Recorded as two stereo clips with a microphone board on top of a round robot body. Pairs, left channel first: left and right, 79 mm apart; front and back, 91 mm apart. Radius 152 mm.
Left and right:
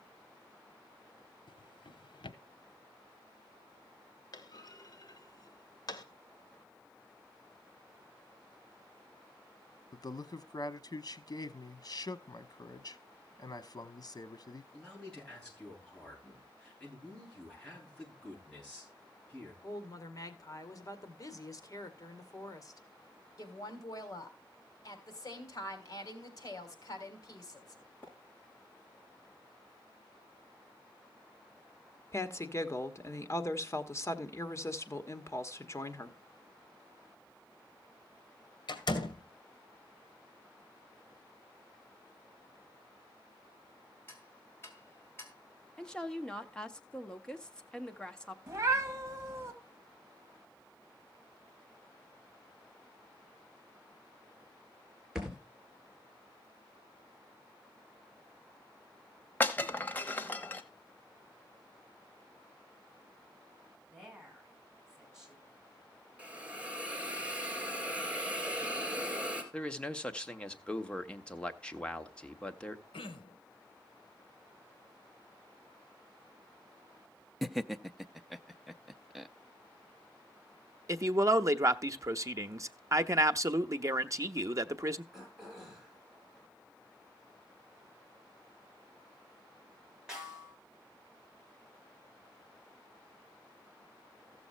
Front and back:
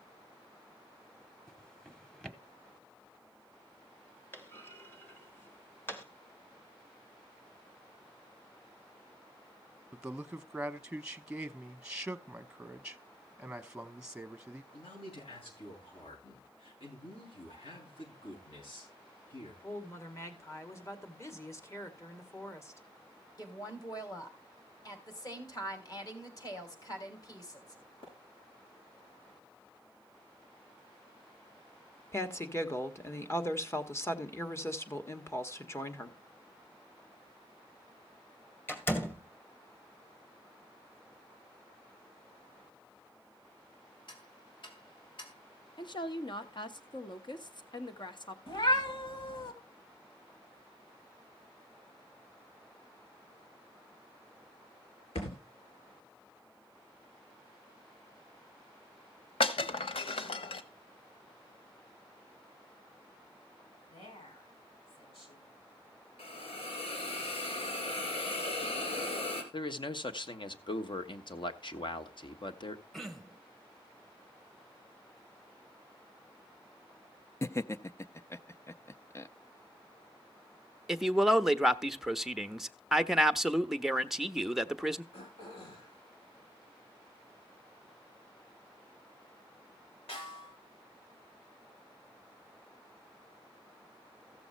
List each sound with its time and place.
1.5 s a drawer: 85° left, 1.3 m
4.3 s a clunk: 65° left, 1.9 m
9.9 s a man speaking: 100° left, 1.0 m
14.7 s a man speaking: 10° left, 8.5 m
19.6 s a woman speaking: 55° left, 2 m
23.4 s a woman speaking: 50° left, 3.5 m
28.0 s a splash: 20° left, 8 m
32.1 s a woman speaking: 50° left, 1.7 m
38.7 s a door slam: 65° left, 2 m
44.1 s ticking: 30° left, 3 m
45.8 s a woman speaking: 10° left, 1.5 m
48.5 s a cat meowing: 35° right, 1.9 m
55.1 s a thud: 5° right, 4 m
59.4 s breaking glass: 25° left, 1.0 m
63.9 s a woman speaking: 5° right, 6 m
66.2 s a hiss: 15° right, 2 m
69.5 s a man speaking: 15° left, 1.3 m
72.9 s throat clearing: 90° left, 0.8 m
77.4 s laughter: straight ahead, 0.8 m
80.9 s a woman speaking: 95° right, 0.9 m
85.1 s throat clearing: straight ahead, 7 m
90.1 s a snare drum: 10° right, 7 m